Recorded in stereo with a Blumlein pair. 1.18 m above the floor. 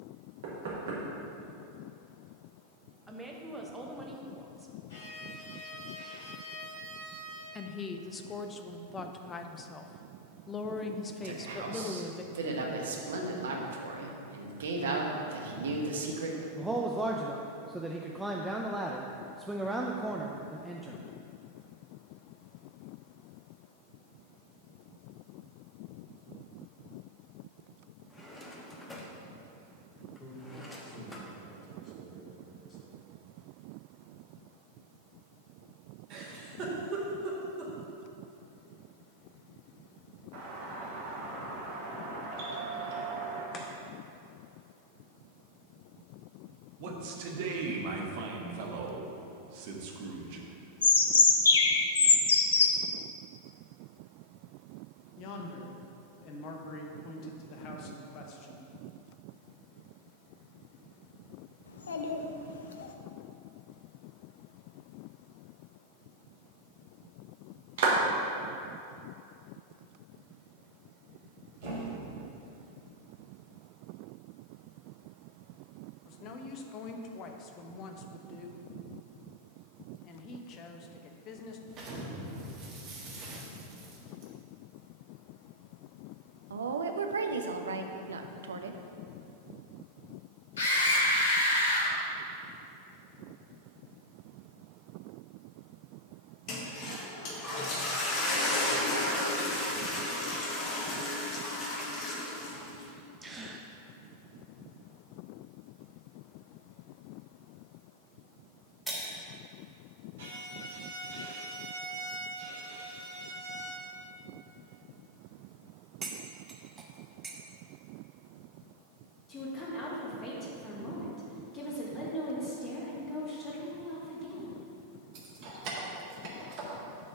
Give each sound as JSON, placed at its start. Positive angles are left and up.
{"t": 0.4, "sound": "knocking", "azimuth_deg": -60, "distance_m": 2.0}
{"t": 3.1, "sound": "a woman speaking", "azimuth_deg": -5, "distance_m": 1.2}
{"t": 4.9, "sound": "a violin", "azimuth_deg": 60, "distance_m": 2.5}
{"t": 7.5, "sound": "a woman speaking", "azimuth_deg": 20, "distance_m": 0.7}
{"t": 11.2, "sound": "a man speaking", "azimuth_deg": -65, "distance_m": 1.2}
{"t": 16.6, "sound": "a man speaking", "azimuth_deg": -5, "distance_m": 0.5}
{"t": 28.1, "sound": "a drawer", "azimuth_deg": 15, "distance_m": 1.2}
{"t": 30.2, "sound": "a man speaking", "azimuth_deg": 30, "distance_m": 2.0}
{"t": 36.1, "sound": "a giggle", "azimuth_deg": -35, "distance_m": 1.8}
{"t": 40.3, "sound": "a doorbell", "azimuth_deg": -50, "distance_m": 1.9}
{"t": 43.5, "sound": "chopping", "azimuth_deg": 30, "distance_m": 1.1}
{"t": 46.8, "sound": "a man speaking", "azimuth_deg": -50, "distance_m": 1.3}
{"t": 50.8, "sound": "a bird", "azimuth_deg": 70, "distance_m": 0.7}
{"t": 55.2, "sound": "a man speaking", "azimuth_deg": 40, "distance_m": 1.1}
{"t": 61.7, "sound": "a child speaking", "azimuth_deg": 70, "distance_m": 0.8}
{"t": 67.8, "sound": "a clap", "azimuth_deg": -55, "distance_m": 1.3}
{"t": 71.6, "sound": "a thud", "azimuth_deg": -50, "distance_m": 2.5}
{"t": 76.0, "sound": "a woman speaking", "azimuth_deg": 35, "distance_m": 0.8}
{"t": 81.7, "sound": "an explosion", "azimuth_deg": -30, "distance_m": 1.8}
{"t": 86.5, "sound": "a woman speaking", "azimuth_deg": -70, "distance_m": 0.6}
{"t": 90.6, "sound": "a scream", "azimuth_deg": 65, "distance_m": 0.9}
{"t": 96.5, "sound": "a toilet flushing", "azimuth_deg": 40, "distance_m": 1.5}
{"t": 103.2, "sound": "a gasp", "azimuth_deg": -10, "distance_m": 0.8}
{"t": 108.9, "sound": "breaking glass", "azimuth_deg": 0, "distance_m": 2.5}
{"t": 110.2, "sound": "a violin", "azimuth_deg": -65, "distance_m": 1.7}
{"t": 116.0, "sound": "cutlery clinking", "azimuth_deg": -15, "distance_m": 1.0}
{"t": 119.3, "sound": "a woman speaking", "azimuth_deg": 25, "distance_m": 2.5}
{"t": 125.2, "sound": "keys jangling", "azimuth_deg": -40, "distance_m": 1.9}